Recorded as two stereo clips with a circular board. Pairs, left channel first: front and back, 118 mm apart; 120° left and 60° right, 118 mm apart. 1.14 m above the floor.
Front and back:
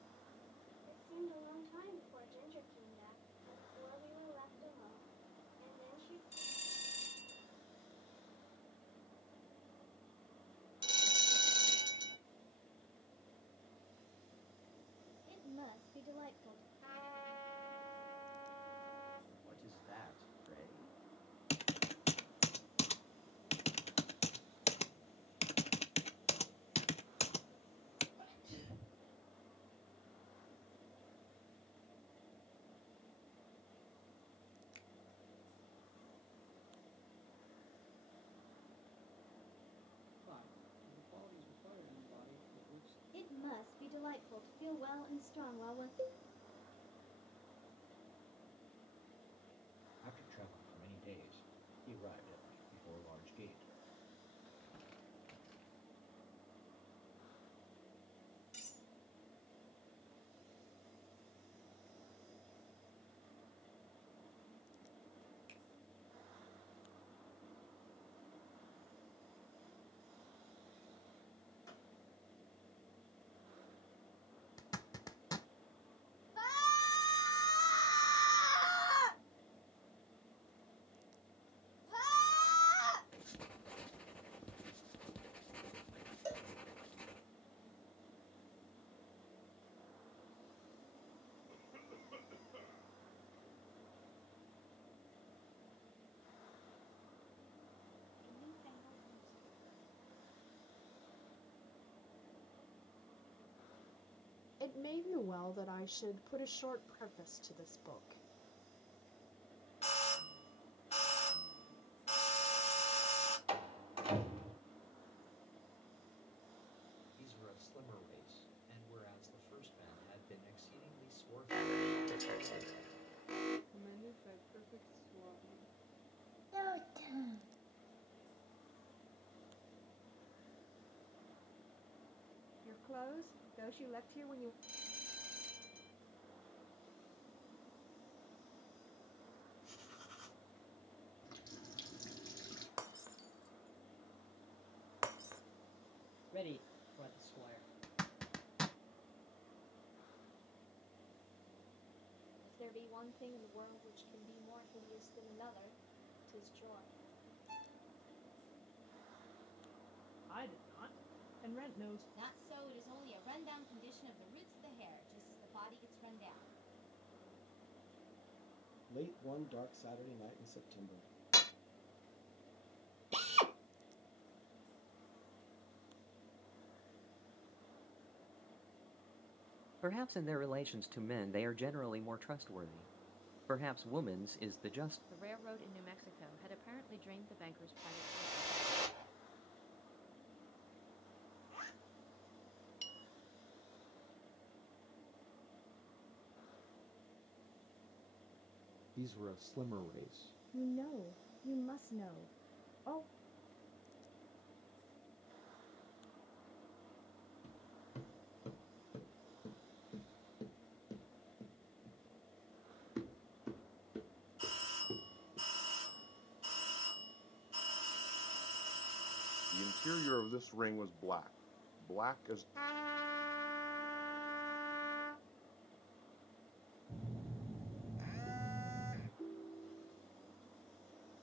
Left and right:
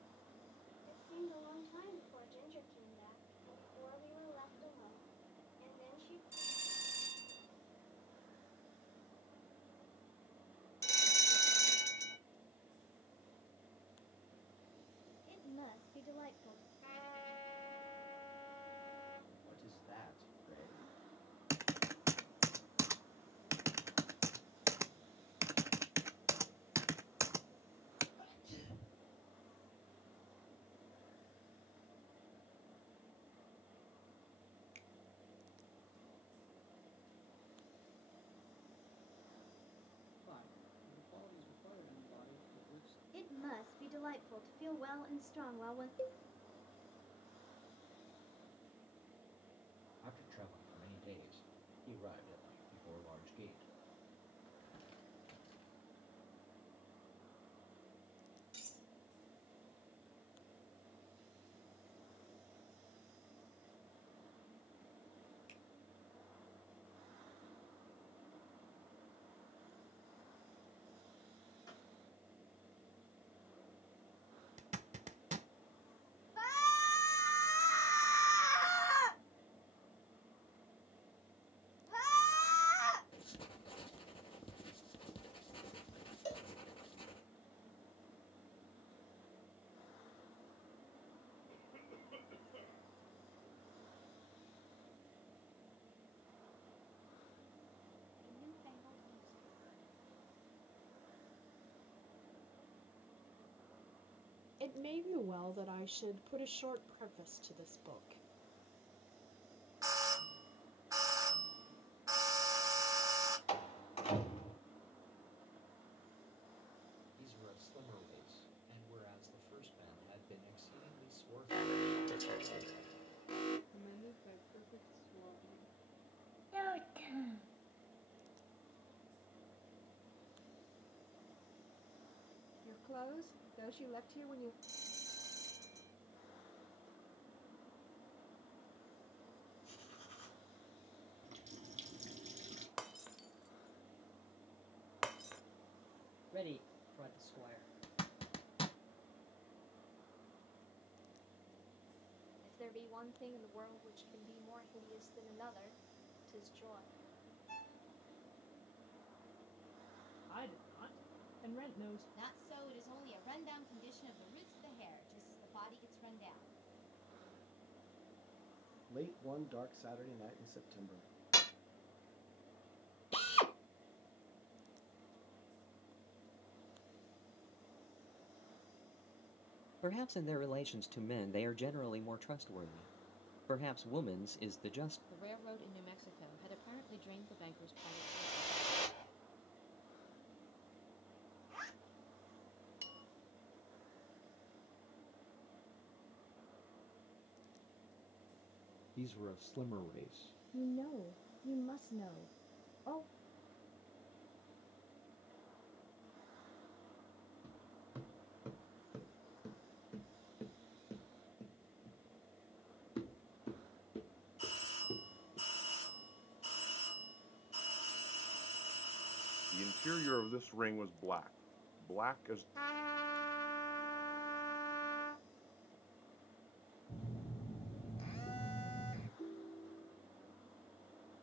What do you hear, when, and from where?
0.8 s a woman speaking: 120° left, 4 m
6.3 s a bell: 5° left, 1.8 m
10.8 s a bell: 175° left, 0.8 m
15.3 s a woman speaking: 140° left, 1.8 m
16.8 s a trumpet: 115° left, 4.5 m
19.3 s a man speaking: 80° left, 3 m
21.5 s typing on a keyboard: 5° left, 0.5 m
28.2 s a sneeze: 135° left, 3 m
34.8 s a finger snap: 45° right, 1.0 m
40.3 s a man speaking: 150° left, 2 m
43.1 s a woman speaking: 35° left, 2.5 m
46.0 s a cowbell: 140° left, 1.1 m
50.0 s a man speaking: 15° left, 3 m
54.5 s crumpling: 85° left, 1.8 m
58.5 s cutlery clinking: 15° right, 3 m
65.5 s a finger snap: 135° left, 2.5 m
71.7 s a gunshot: 65° left, 2 m
74.6 s a zipper: 60° right, 0.7 m
76.4 s a shout: 55° left, 1.6 m
83.1 s writing: 80° left, 1.3 m
86.2 s a cowbell: 115° left, 4.5 m
91.5 s a cough: 105° left, 3 m
98.2 s a woman speaking: 10° left, 2.5 m
104.6 s a woman speaking: 50° right, 0.9 m
109.8 s a doorbell: straight ahead, 1.0 m
113.5 s a door slam: 140° left, 2.5 m
117.2 s a man speaking: 20° right, 3.5 m
121.5 s an alarm: 85° left, 2.5 m
123.7 s a woman speaking: 115° left, 1.8 m
126.5 s a child speaking: 130° right, 0.6 m
132.6 s a woman speaking: 75° left, 1.7 m
134.6 s a bell: 105° right, 0.7 m
139.6 s writing: 95° left, 3 m
141.2 s a running tap: 55° right, 1.9 m
142.8 s breaking glass: 150° right, 0.7 m
146.3 s a man speaking: straight ahead, 1.5 m
147.8 s a zipper: 85° left, 0.9 m
152.4 s a woman speaking: 30° left, 2.5 m
157.5 s a violin: 120° left, 2 m
160.3 s a woman speaking: 85° left, 1.9 m
162.2 s a woman speaking: 145° left, 1.9 m
168.9 s a man speaking: 15° left, 1.0 m
171.3 s hammering: 60° left, 0.8 m
173.1 s a drill: 155° left, 1.0 m
179.8 s a man speaking: 105° left, 0.7 m
185.1 s a woman speaking: 105° left, 0.8 m
187.8 s a whoosh: 120° left, 4 m
191.5 s a zipper: 30° left, 2.5 m
192.8 s a bell: 10° left, 0.7 m
199.0 s a man speaking: 125° left, 0.9 m
200.5 s a woman speaking: 70° left, 1.0 m
207.4 s footsteps: 5° left, 3 m; by 215.4 s 110° left, 4 m
214.4 s a doorbell: 140° left, 4.5 m
219.5 s a man speaking: 55° left, 0.7 m
222.6 s a trumpet: 60° left, 1.0 m
226.9 s a phone buzzing: 115° left, 1.5 m
229.2 s a ringtone: 80° left, 1.1 m